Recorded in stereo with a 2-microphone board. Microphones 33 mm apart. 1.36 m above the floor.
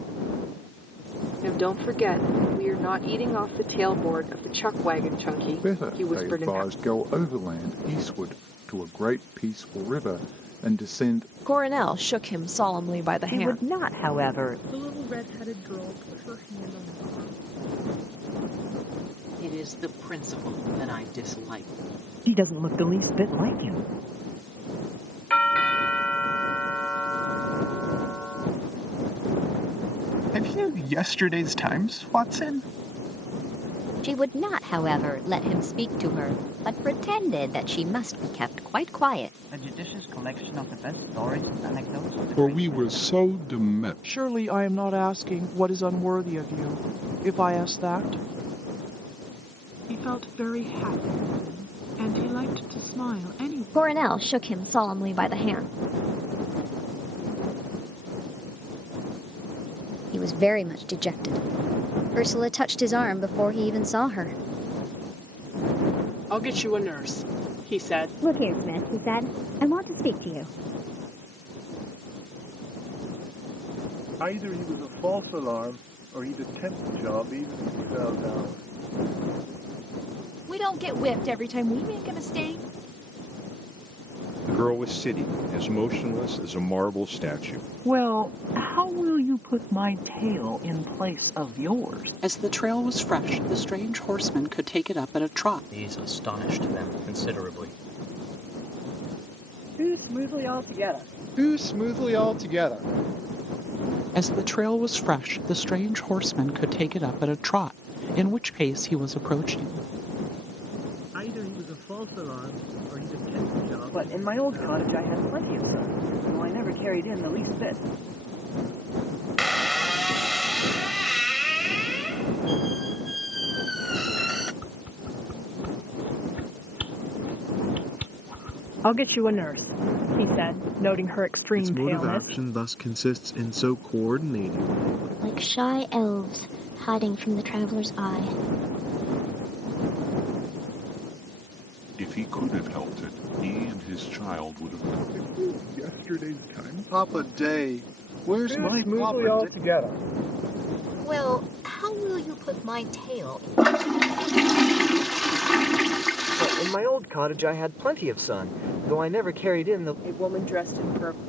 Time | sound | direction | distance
1.4 | a woman speaking | 35° left (ahead or behind) | ?
5.6 | a man speaking | 15° right (ahead or behind) | ?
11.5 | a woman speaking | 15° left (ahead or behind) | ?
13.3 | a woman speaking | 80° left | ?
14.7 | a woman speaking | 35° left (ahead or behind) | ?
19.4 | a woman speaking | 25° right (ahead or behind) | ?
22.3 | a man speaking | 80° right | ?
25.3 | a doorbell | 30° left (ahead or behind) | ?
30.3 | a man speaking | 5° left (ahead or behind) | ?
34.0 | a woman speaking | 5° left (ahead or behind) | ?
39.5 | a man speaking | 35° right (ahead or behind) | ?
42.4 | a man speaking | centre (ahead or behind) | ?
44.0 | a woman speaking | 30° right (ahead or behind) | ?
49.9 | a woman speaking | 25° left (ahead or behind) | ?
53.8 | a woman speaking | 30° left (ahead or behind) | ?
60.1 | a woman speaking | centre (ahead or behind) | ?
66.3 | a woman speaking | 15° left (ahead or behind) | ?
68.2 | a woman speaking | 65° left (ahead or behind) | ?
74.2 | a man speaking | 85° right | ?
80.5 | a woman speaking | 10° right (ahead or behind) | ?
84.5 | a man speaking | 15° left (ahead or behind) | ?
87.8 | a woman speaking | 65° right (ahead or behind) | ?
92.2 | a woman speaking | centre (ahead or behind) | ?
95.7 | a man speaking | 20° right (ahead or behind) | ?
99.8 | a woman speaking | 85° right | ?
101.4 | a woman speaking | 20° right (ahead or behind) | ?
104.2 | a woman speaking | 20° left (ahead or behind) | ?
111.1 | a man speaking | 50° right (ahead or behind) | ?
113.9 | a man speaking | 90° left | ?
119.4 | a squeak | 5° left (ahead or behind) | ?
124.6 | a whoosh | 50° right (ahead or behind) | ?
128.8 | a woman speaking | 55° left (ahead or behind) | ?
131.6 | a man speaking | 10° left (ahead or behind) | ?
135.2 | a woman speaking | 25° left (ahead or behind) | ?
142.0 | a man speaking | 10° right (ahead or behind) | ?
145.1 | a man speaking | 80° right | ?
146.9 | a man speaking | 25° right (ahead or behind) | ?
148.5 | a woman speaking | 65° left (ahead or behind) | ?
151.0 | a woman speaking | 10° left (ahead or behind) | ?
153.6 | a toilet flushing | centre (ahead or behind) | ?
156.4 | a man speaking | 70° right (ahead or behind) | ?
160.0 | a woman speaking | 75° left (ahead or behind) | ?